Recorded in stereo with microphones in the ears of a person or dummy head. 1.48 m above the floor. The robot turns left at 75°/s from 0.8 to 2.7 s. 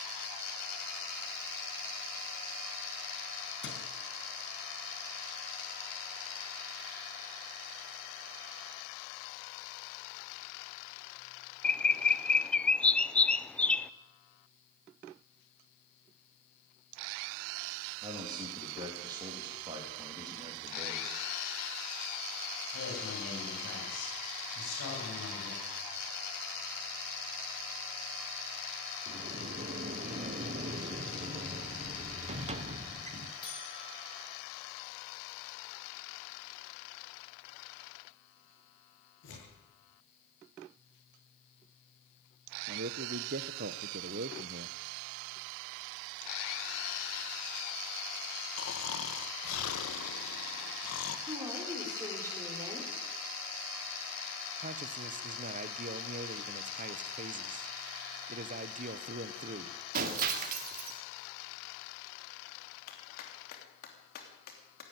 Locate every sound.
3.6 s a thud: 65° left (ahead or behind), 4 m
11.6 s a bird: 5° left (ahead or behind), 0.6 m
18.0 s a man speaking: 25° right (ahead or behind), 3 m
22.7 s a woman speaking: 85° left, 7.5 m
29.1 s a sliding door: 35° right (ahead or behind), 0.9 m
33.4 s a buzzer: 25° left (ahead or behind), 7 m
39.2 s tearing paper: 70° left (ahead or behind), 10 m
42.7 s a man speaking: 50° right (ahead or behind), 0.7 m
48.6 s snoring: 80° left, 1.3 m
51.3 s a woman speaking: 20° right (ahead or behind), 4.5 m
54.6 s a man speaking: 40° right (ahead or behind), 1.0 m
59.9 s breaking glass: 45° right (ahead or behind), 2 m
62.9 s a clap: 50° left (ahead or behind), 3 m